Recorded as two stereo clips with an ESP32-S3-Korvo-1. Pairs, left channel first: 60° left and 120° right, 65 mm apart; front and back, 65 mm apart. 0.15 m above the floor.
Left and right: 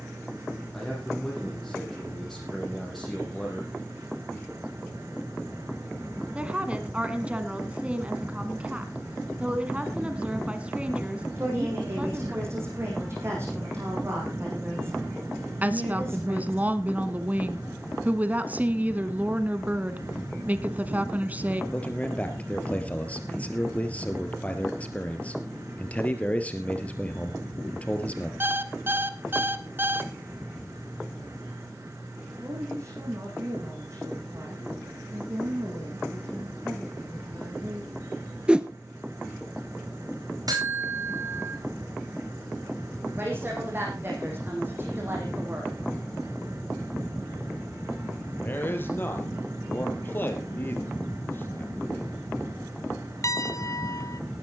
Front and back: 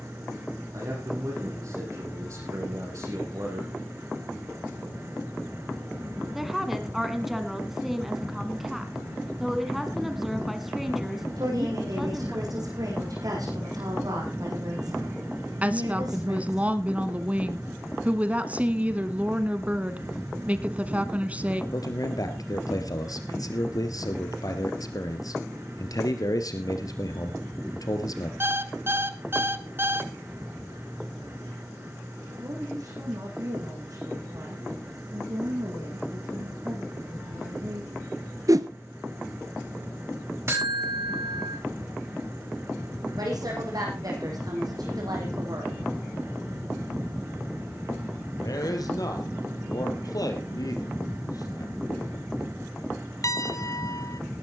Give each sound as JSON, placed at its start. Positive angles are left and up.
{"t": 0.7, "sound": "a man speaking", "azimuth_deg": 145, "distance_m": 6.5}
{"t": 6.3, "sound": "a woman speaking", "azimuth_deg": -105, "distance_m": 1.6}
{"t": 11.4, "sound": "a woman speaking", "azimuth_deg": -170, "distance_m": 8.0}
{"t": 15.6, "sound": "a woman speaking", "azimuth_deg": -145, "distance_m": 1.2}
{"t": 21.7, "sound": "a man speaking", "azimuth_deg": -5, "distance_m": 2.5}
{"t": 28.4, "sound": "an alarm clock", "azimuth_deg": -155, "distance_m": 1.0}
{"t": 32.4, "sound": "a woman speaking", "azimuth_deg": -160, "distance_m": 10.0}
{"t": 38.5, "sound": "a whoosh", "azimuth_deg": 170, "distance_m": 0.9}
{"t": 40.5, "sound": "a buzzer", "azimuth_deg": -135, "distance_m": 7.5}
{"t": 43.2, "sound": "a woman speaking", "azimuth_deg": -175, "distance_m": 7.5}
{"t": 48.4, "sound": "a man speaking", "azimuth_deg": 5, "distance_m": 3.0}
{"t": 53.2, "sound": "a piano", "azimuth_deg": 30, "distance_m": 0.5}